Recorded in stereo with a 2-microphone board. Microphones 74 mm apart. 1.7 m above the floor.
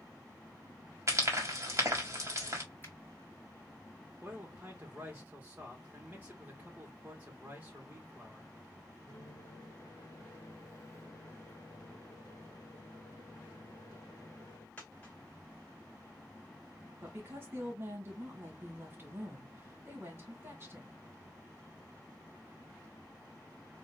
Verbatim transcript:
Boil a pint of rice till soft, then mix it with a couple of quarts of rice or wheat flour. But because the old man did not like being left alone, they went and fetched him.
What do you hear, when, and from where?
1.1 s frying: 40° right (ahead or behind), 1.6 m
2.8 s a finger snap: 30° left (ahead or behind), 1.3 m
4.2 s a man speaking: 20° right (ahead or behind), 1.7 m
9.1 s a microwave: 40° left (ahead or behind), 1.2 m
14.8 s a dropped coin: 20° left (ahead or behind), 2.5 m
17.0 s a woman speaking: 30° right (ahead or behind), 2.0 m